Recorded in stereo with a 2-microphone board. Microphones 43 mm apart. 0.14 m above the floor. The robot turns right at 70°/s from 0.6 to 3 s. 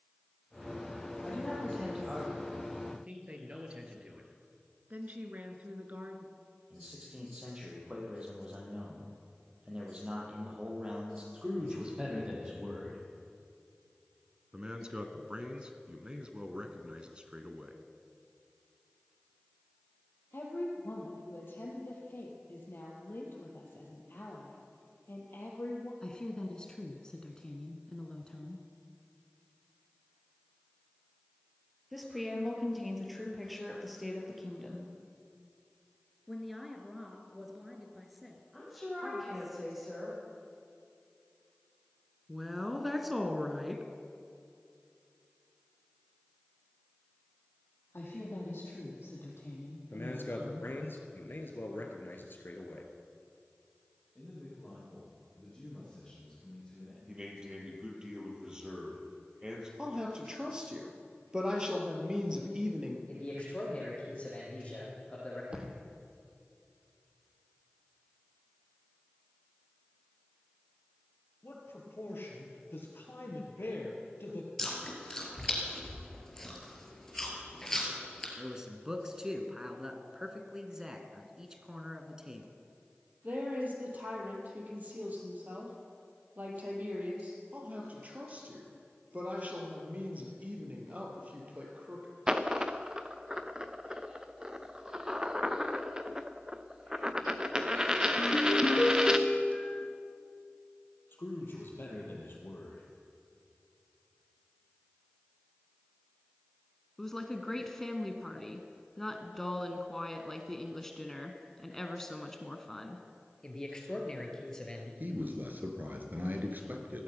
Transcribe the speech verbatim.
Paying paying no attention to it. Then she ran through the garden. In the sixteenth century, Quakerism was unknown, and there was not in the whole realms. Scrooge was better than his word. The man's got the brains, you may as well recognize it straight away. Every woman who attends the faith is now linked with us as an ally, and every wo- I fear that is true, said D'Artagnan in a low tone. This preamble contains a true picture of the state of the kingdom. When the eye of Ra was blinded by sin. I'm sure I can't say, sir. Well, that's all right. I fear that is true, said D'Artagnan. The man's got the brains, you may as well recognize it straight away. In the Nikolai Hall, the Duma session was coming to an end. He maintained a good deal of reserve, and I'll have to trust you, but I shall have means of evening. In the extraordinary case of amnesia of the... Re- What proportion does climate bear to the... There were some books, too, piled up perfectly exact on each corner of the table. There is the tyrant who conceals himself, like Tiberius. I'll have to trust you, but I shall have means of evening up if you play crooked. Scrooge was better than his word. It was like a great family party, not dull and quiet like the English dinner, and ever so much more fun. In the extraordinary case of amnesia... He was less surprised than I had expected.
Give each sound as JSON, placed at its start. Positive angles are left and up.
{"t": 1.2, "sound": "a man speaking", "azimuth_deg": 145, "distance_m": 5.0}
{"t": 2.9, "sound": "a man speaking", "side_deg": -35, "distance_m": 3.0}
{"t": 4.9, "sound": "a woman speaking", "side_deg": -40, "distance_m": 2.0}
{"t": 6.7, "sound": "a man speaking", "side_deg": -25, "distance_m": 4.5}
{"t": 11.3, "sound": "a man speaking", "side_deg": -25, "distance_m": 5.0}
{"t": 14.5, "sound": "a man speaking", "side_deg": -25, "distance_m": 1.4}
{"t": 20.3, "sound": "a woman speaking", "side_deg": 60, "distance_m": 4.0}
{"t": 26.0, "sound": "a woman speaking", "side_deg": 20, "distance_m": 1.3}
{"t": 31.9, "sound": "a woman speaking", "side_deg": 0, "distance_m": 3.0}
{"t": 36.3, "sound": "a woman speaking", "side_deg": 0, "distance_m": 2.0}
{"t": 38.5, "sound": "a woman speaking", "side_deg": 0, "distance_m": 8.0}
{"t": 42.3, "sound": "a woman speaking", "side_deg": -5, "distance_m": 1.5}
{"t": 47.9, "sound": "a woman speaking", "side_deg": 75, "distance_m": 4.5}
{"t": 49.9, "sound": "a man speaking", "side_deg": 55, "distance_m": 2.0}
{"t": 54.1, "sound": "a man speaking", "side_deg": 15, "distance_m": 6.0}
{"t": 57.1, "sound": "a man speaking", "side_deg": -20, "distance_m": 4.0}
{"t": 59.8, "sound": "a woman speaking", "side_deg": -20, "distance_m": 2.5}
{"t": 63.1, "sound": "a man speaking", "side_deg": 30, "distance_m": 5.5}
{"t": 65.5, "sound": "a thud", "side_deg": -25, "distance_m": 2.5}
{"t": 71.4, "sound": "a man speaking", "side_deg": 65, "distance_m": 4.0}
{"t": 74.6, "sound": "chewing", "side_deg": 15, "distance_m": 3.0}
{"t": 78.4, "sound": "a man speaking", "side_deg": -15, "distance_m": 1.7}
{"t": 83.2, "sound": "a woman speaking", "side_deg": -40, "distance_m": 4.0}
{"t": 87.5, "sound": "a woman speaking", "side_deg": -40, "distance_m": 4.0}
{"t": 92.3, "sound": "a dropped coin", "side_deg": -15, "distance_m": 1.1}
{"t": 98.2, "sound": "a ringtone", "side_deg": 35, "distance_m": 1.3}
{"t": 101.1, "sound": "a man speaking", "side_deg": 60, "distance_m": 4.0}
{"t": 107.0, "sound": "a woman speaking", "side_deg": 10, "distance_m": 1.1}
{"t": 113.4, "sound": "a man speaking", "side_deg": 15, "distance_m": 2.5}
{"t": 115.0, "sound": "a man speaking", "side_deg": -50, "distance_m": 2.0}